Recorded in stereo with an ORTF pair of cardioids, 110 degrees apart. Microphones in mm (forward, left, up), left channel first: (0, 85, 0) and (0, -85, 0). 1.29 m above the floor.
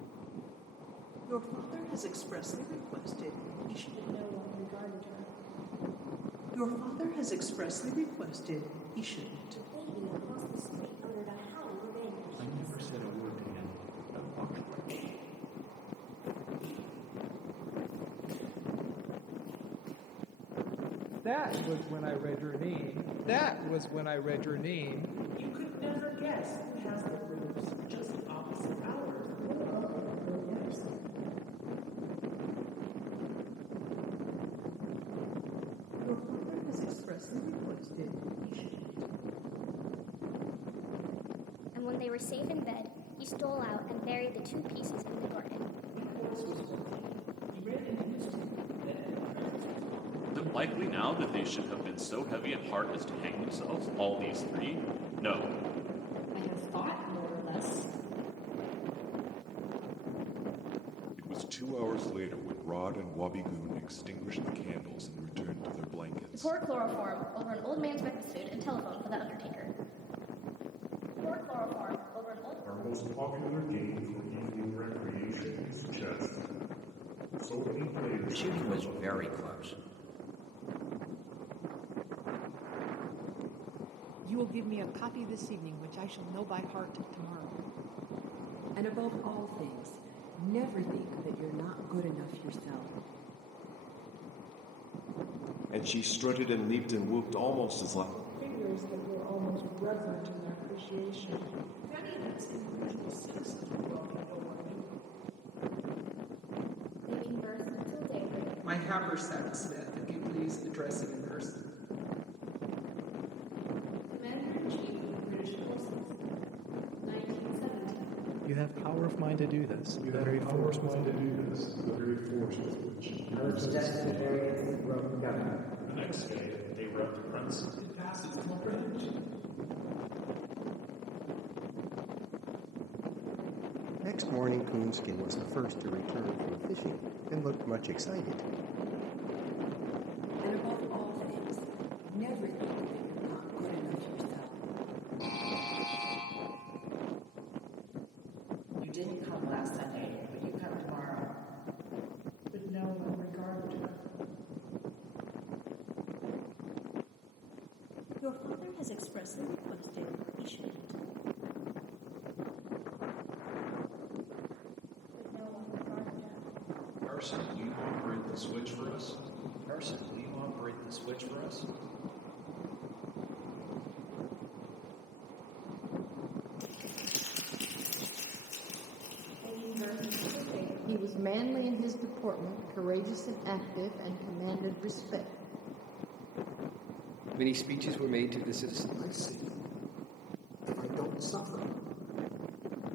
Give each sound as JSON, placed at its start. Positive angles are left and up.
{"t": 1.3, "sound": "a woman speaking", "azimuth_deg": -5, "distance_m": 1.9}
{"t": 4.0, "sound": "a woman speaking", "azimuth_deg": -30, "distance_m": 1.3}
{"t": 6.5, "sound": "a woman speaking", "azimuth_deg": -5, "distance_m": 2.0}
{"t": 9.5, "sound": "a woman speaking", "azimuth_deg": -45, "distance_m": 3.5}
{"t": 12.4, "sound": "a man speaking", "azimuth_deg": -60, "distance_m": 2.5}
{"t": 14.9, "sound": "footsteps", "azimuth_deg": 65, "distance_m": 5.5}
{"t": 21.2, "sound": "a woman speaking", "azimuth_deg": -10, "distance_m": 0.5}
{"t": 23.3, "sound": "a woman speaking", "azimuth_deg": 60, "distance_m": 0.5}
{"t": 25.4, "sound": "a woman speaking", "azimuth_deg": 65, "distance_m": 3.0}
{"t": 29.4, "sound": "a woman speaking", "azimuth_deg": -50, "distance_m": 5.5}
{"t": 36.0, "sound": "a woman speaking", "azimuth_deg": -55, "distance_m": 0.9}
{"t": 41.8, "sound": "a woman speaking", "azimuth_deg": 55, "distance_m": 0.6}
{"t": 45.9, "sound": "a man speaking", "azimuth_deg": -55, "distance_m": 5.0}
{"t": 50.4, "sound": "a man speaking", "azimuth_deg": 0, "distance_m": 1.1}
{"t": 56.3, "sound": "a woman speaking", "azimuth_deg": 40, "distance_m": 2.0}
{"t": 61.2, "sound": "a man speaking", "azimuth_deg": 0, "distance_m": 0.9}
{"t": 66.3, "sound": "a woman speaking", "azimuth_deg": -5, "distance_m": 1.9}
{"t": 71.1, "sound": "a woman speaking", "azimuth_deg": 10, "distance_m": 3.5}
{"t": 72.7, "sound": "a man speaking", "azimuth_deg": 20, "distance_m": 4.5}
{"t": 78.3, "sound": "a man speaking", "azimuth_deg": 0, "distance_m": 1.0}
{"t": 84.2, "sound": "a woman speaking", "azimuth_deg": -45, "distance_m": 0.5}
{"t": 88.8, "sound": "a woman speaking", "azimuth_deg": -70, "distance_m": 0.8}
{"t": 95.7, "sound": "a man speaking", "azimuth_deg": 40, "distance_m": 0.9}
{"t": 98.1, "sound": "a woman speaking", "azimuth_deg": -40, "distance_m": 4.0}
{"t": 101.8, "sound": "a woman speaking", "azimuth_deg": -50, "distance_m": 5.5}
{"t": 107.1, "sound": "a woman speaking", "azimuth_deg": 30, "distance_m": 2.5}
{"t": 108.6, "sound": "a woman speaking", "azimuth_deg": 0, "distance_m": 4.0}
{"t": 114.1, "sound": "a woman speaking", "azimuth_deg": 65, "distance_m": 3.5}
{"t": 118.5, "sound": "a man speaking", "azimuth_deg": -65, "distance_m": 0.6}
{"t": 120.0, "sound": "a man speaking", "azimuth_deg": -60, "distance_m": 3.5}
{"t": 123.3, "sound": "a man speaking", "azimuth_deg": 30, "distance_m": 2.0}
{"t": 125.9, "sound": "a man speaking", "azimuth_deg": 50, "distance_m": 3.0}
{"t": 127.8, "sound": "a man speaking", "azimuth_deg": 40, "distance_m": 4.0}
{"t": 134.0, "sound": "a man speaking", "azimuth_deg": -20, "distance_m": 0.5}
{"t": 140.4, "sound": "a woman speaking", "azimuth_deg": 55, "distance_m": 1.8}
{"t": 145.2, "sound": "a buzzer", "azimuth_deg": 25, "distance_m": 5.0}
{"t": 148.8, "sound": "a woman speaking", "azimuth_deg": -65, "distance_m": 3.5}
{"t": 152.5, "sound": "a woman speaking", "azimuth_deg": 65, "distance_m": 4.0}
{"t": 158.2, "sound": "a woman speaking", "azimuth_deg": 35, "distance_m": 1.2}
{"t": 165.2, "sound": "a woman speaking", "azimuth_deg": -20, "distance_m": 3.5}
{"t": 167.1, "sound": "a man speaking", "azimuth_deg": 5, "distance_m": 4.5}
{"t": 169.7, "sound": "a man speaking", "azimuth_deg": -60, "distance_m": 1.9}
{"t": 176.6, "sound": "crumpling", "azimuth_deg": 45, "distance_m": 3.0}
{"t": 179.4, "sound": "a woman speaking", "azimuth_deg": -45, "distance_m": 4.0}
{"t": 180.9, "sound": "a woman speaking", "azimuth_deg": -20, "distance_m": 0.8}
{"t": 187.4, "sound": "a man speaking", "azimuth_deg": -55, "distance_m": 0.8}
{"t": 189.0, "sound": "a man speaking", "azimuth_deg": 20, "distance_m": 1.8}